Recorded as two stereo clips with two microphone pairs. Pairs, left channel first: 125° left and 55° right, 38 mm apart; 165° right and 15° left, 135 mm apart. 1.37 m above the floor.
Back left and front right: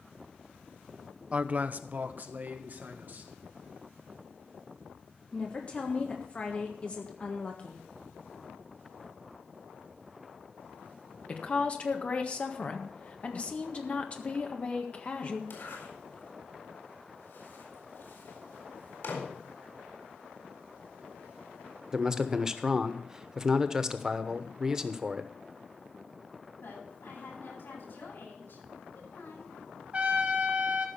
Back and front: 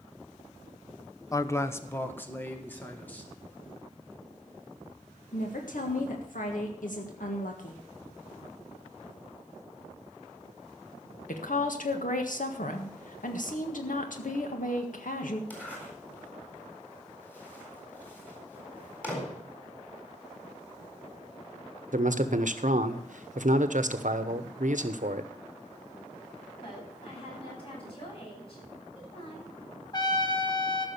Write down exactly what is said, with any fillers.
Our glass box lay beside us. Never tell me that Friday isn't unlucky. It caused her great suffering, and seemed not to be of a casual. There must have been a strong, if not a justifiable, reason for it.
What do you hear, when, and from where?
1.3 s a man speaking: 105° right, 0.5 m; by 3.3 s 90° right, 2.5 m
5.3 s a woman speaking: 175° right, 1.7 m
11.3 s a woman speaking: straight behind, 1.6 m
15.5 s a zipper: 115° left, 4 m
21.9 s a man speaking: 20° left, 0.9 m
26.6 s a woman speaking: 145° left, 9.5 m
29.9 s a trumpet: 110° right, 1.4 m